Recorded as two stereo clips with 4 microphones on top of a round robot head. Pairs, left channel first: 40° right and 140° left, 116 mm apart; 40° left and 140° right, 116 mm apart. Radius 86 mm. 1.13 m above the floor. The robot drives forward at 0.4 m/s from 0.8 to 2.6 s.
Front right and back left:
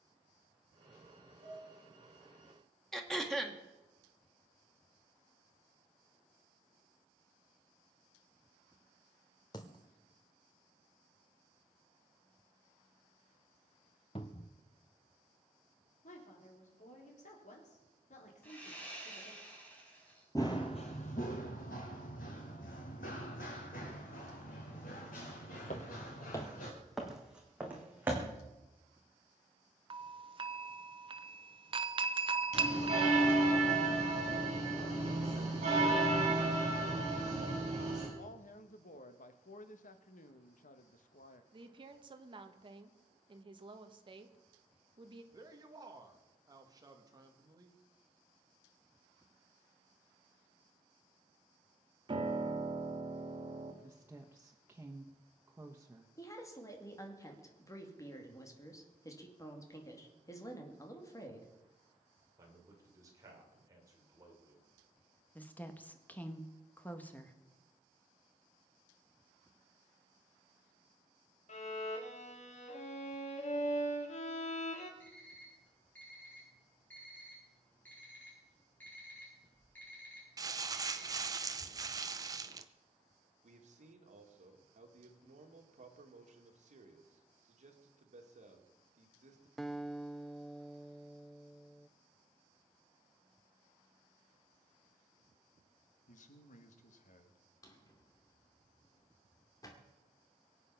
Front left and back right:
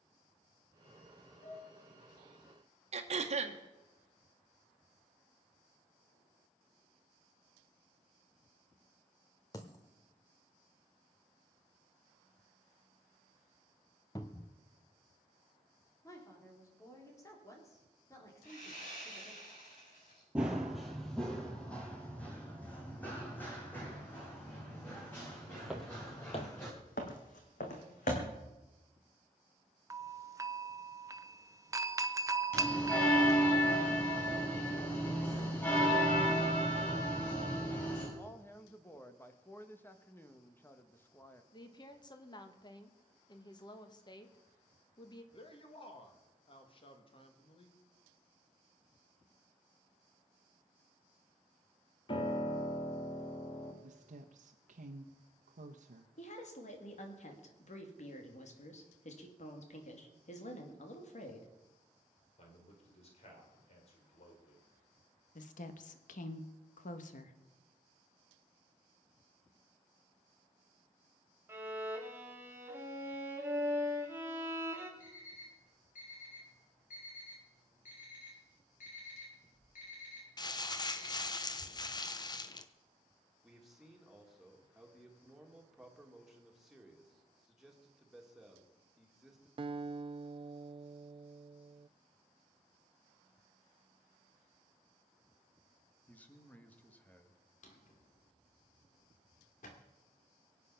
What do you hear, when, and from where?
1.4 s dishes clattering: 75° left, 9 m
2.9 s throat clearing: 125° right, 1.5 m
9.5 s a dropped coin: 5° right, 0.9 m
14.2 s a cupboard door: 10° right, 0.6 m
16.0 s a woman speaking: 25° right, 4 m
18.4 s sawing: 35° left, 7 m
20.4 s running footsteps: 65° right, 1.1 m; by 26.7 s 35° right, 5.5 m
25.7 s footsteps: 55° right, 1.4 m; by 28.2 s 65° left, 3.5 m
29.9 s a doorbell: 165° left, 0.9 m
32.5 s a bell: 110° left, 8.5 m
38.2 s a man speaking: 30° right, 1.1 m
41.5 s a woman speaking: 95° left, 1.5 m
45.3 s a man speaking: 80° left, 2.0 m
52.1 s a piano: 90° left, 2 m
53.8 s a woman speaking: 145° right, 1.0 m
56.2 s a woman speaking: 25° left, 2.5 m
62.4 s a man speaking: 75° left, 4 m
65.3 s a woman speaking: 35° left, 1.2 m
71.5 s a violin: 70° right, 2.5 m
75.0 s an alarm clock: 35° left, 6 m
80.4 s crumpling: 85° left, 1.0 m
83.4 s a man speaking: 135° left, 2 m
89.6 s a guitar: 130° right, 0.5 m
96.1 s a man speaking: 35° right, 1.6 m
97.6 s a drawer: 20° left, 2 m